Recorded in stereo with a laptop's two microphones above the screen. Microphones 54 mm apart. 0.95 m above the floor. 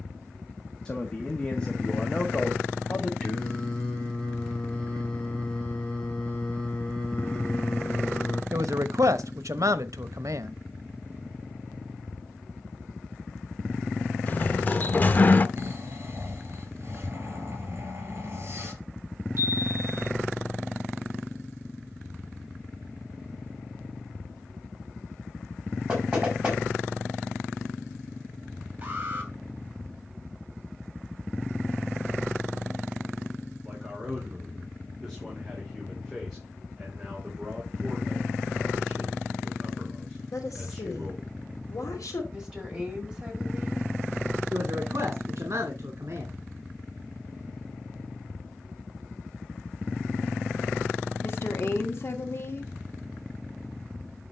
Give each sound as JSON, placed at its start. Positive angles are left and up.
{"t": 0.8, "sound": "a man speaking", "side_deg": 20, "distance_m": 1.6}
{"t": 3.2, "sound": "singing", "side_deg": 20, "distance_m": 3.5}
{"t": 8.5, "sound": "a man speaking", "side_deg": -70, "distance_m": 0.8}
{"t": 14.3, "sound": "a sliding door", "side_deg": 30, "distance_m": 0.7}
{"t": 15.6, "sound": "snoring", "side_deg": -45, "distance_m": 5.0}
{"t": 19.4, "sound": "a chime", "side_deg": -40, "distance_m": 5.0}
{"t": 25.9, "sound": "knocking", "side_deg": -15, "distance_m": 5.0}
{"t": 28.8, "sound": "an alarm", "side_deg": -30, "distance_m": 3.0}
{"t": 33.6, "sound": "a man speaking", "side_deg": -10, "distance_m": 3.5}
{"t": 40.3, "sound": "a woman speaking", "side_deg": 80, "distance_m": 3.0}
{"t": 42.3, "sound": "a woman speaking", "side_deg": -15, "distance_m": 4.5}
{"t": 44.5, "sound": "a man speaking", "side_deg": -55, "distance_m": 2.5}
{"t": 51.2, "sound": "a woman speaking", "side_deg": 45, "distance_m": 1.2}